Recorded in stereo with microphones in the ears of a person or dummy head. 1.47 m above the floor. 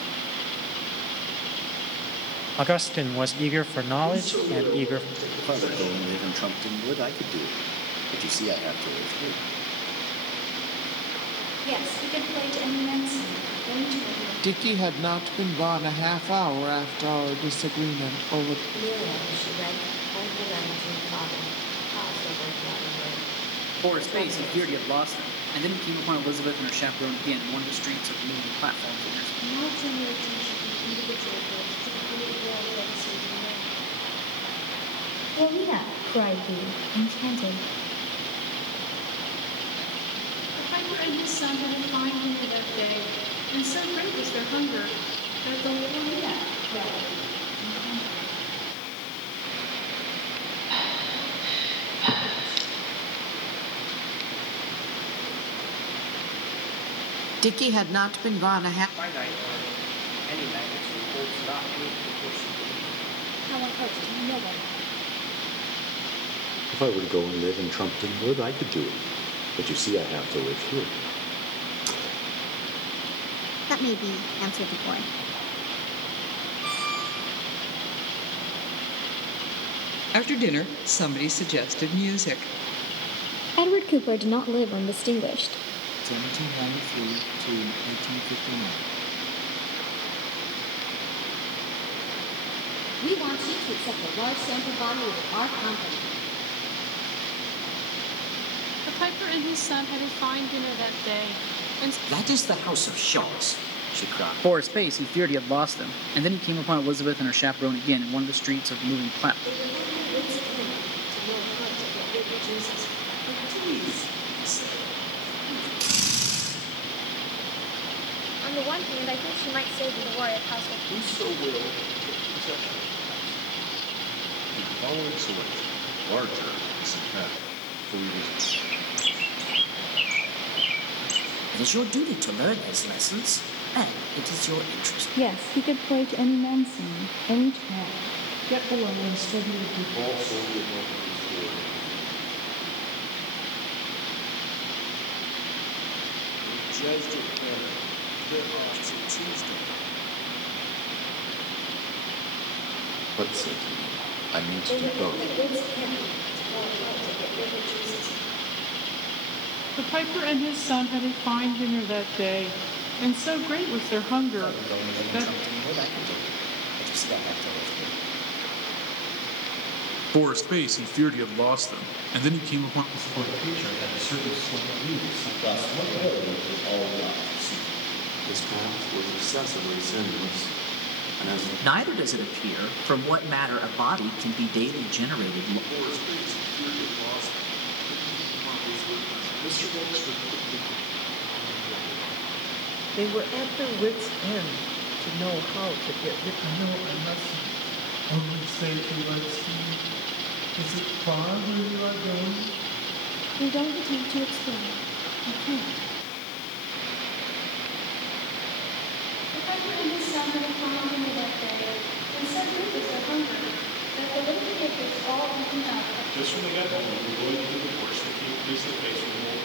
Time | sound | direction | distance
2.6 | a man speaking | 5° right (ahead or behind) | 0.7 m
4.0 | a man speaking | 80° right | 5 m
5.4 | a man speaking | 40° right (ahead or behind) | 1.2 m
11.6 | a woman speaking | 50° right (ahead or behind) | 4.5 m
14.4 | a woman speaking | 30° right (ahead or behind) | 0.8 m
18.7 | a woman speaking | 10° left (ahead or behind) | 5.5 m
23.8 | a man speaking | 45° right (ahead or behind) | 1.2 m
29.4 | a woman speaking | 35° left (ahead or behind) | 3 m
35.4 | a woman speaking | 55° left (ahead or behind) | 1.4 m
40.6 | a woman speaking | 55° left (ahead or behind) | 3.5 m
45.9 | a woman speaking | 5° right (ahead or behind) | 9.5 m
50.7 | breathing | 30° right (ahead or behind) | 4.5 m
57.4 | a woman speaking | 65° right (ahead or behind) | 0.8 m
59.0 | a man speaking | 5° left (ahead or behind) | 4.5 m
63.5 | a woman speaking | 50° right (ahead or behind) | 2.5 m
66.7 | a man speaking | 10° right (ahead or behind) | 1.0 m
71.9 | a splash | 60° right (ahead or behind) | 3 m
73.7 | a woman speaking | 65° left (ahead or behind) | 0.6 m
76.6 | a squeak | 5° right (ahead or behind) | 2.0 m
80.1 | a woman speaking | 50° left (ahead or behind) | 1.1 m
83.6 | a woman speaking | 25° left (ahead or behind) | 0.6 m
86.0 | a man speaking | 80° right | 1.1 m
93.0 | a woman speaking | 20° left (ahead or behind) | 2 m
98.9 | a woman speaking | 70° right (ahead or behind) | 0.9 m
102.1 | a man speaking | 85° right | 1.9 m
104.4 | a man speaking | 20° right (ahead or behind) | 0.5 m
109.4 | a woman speaking | 75° right (ahead or behind) | 5.5 m
113.3 | a man speaking | 85° right | 5 m
115.8 | a drill | 80° right | 9.5 m
118.4 | a woman speaking | 15° left (ahead or behind) | 1.5 m
120.9 | a man speaking | 15° left (ahead or behind) | 3 m
124.6 | a man speaking | 65° right (ahead or behind) | 2 m
128.4 | a bird | 5° left (ahead or behind) | 1.0 m
131.5 | a man speaking | 60° right (ahead or behind) | 1.1 m
135.2 | a woman speaking | 35° left (ahead or behind) | 0.5 m
137.7 | a woman speaking | 60° right (ahead or behind) | 2.5 m
139.9 | a man speaking | 5° right (ahead or behind) | 5 m
146.4 | a man speaking | 90° left | 2 m
153.2 | a man speaking | 25° right (ahead or behind) | 2 m
154.7 | a woman speaking | 30° left (ahead or behind) | 8.5 m
159.8 | a woman speaking | 10° right (ahead or behind) | 1.3 m
164.3 | a man speaking | 65° right (ahead or behind) | 2.5 m
170.1 | a man speaking | 75° right (ahead or behind) | 1.1 m
172.9 | a man speaking | 5° left (ahead or behind) | 8 m
175.4 | a man speaking | 35° left (ahead or behind) | 7 m
178.2 | a man speaking | 70° right (ahead or behind) | 4 m
181.6 | a man speaking | 75° right (ahead or behind) | 1.0 m
185.7 | a man speaking | 85° right | 4.5 m
189.4 | a man speaking | 15° right (ahead or behind) | 4.5 m
193.0 | a woman speaking | 5° left (ahead or behind) | 1.0 m
196.4 | a man speaking | 55° right (ahead or behind) | 2 m
203.4 | a woman speaking | 20° left (ahead or behind) | 3 m
209.3 | a woman speaking | 20° left (ahead or behind) | 7 m
216.1 | a man speaking | 40° right (ahead or behind) | 10 m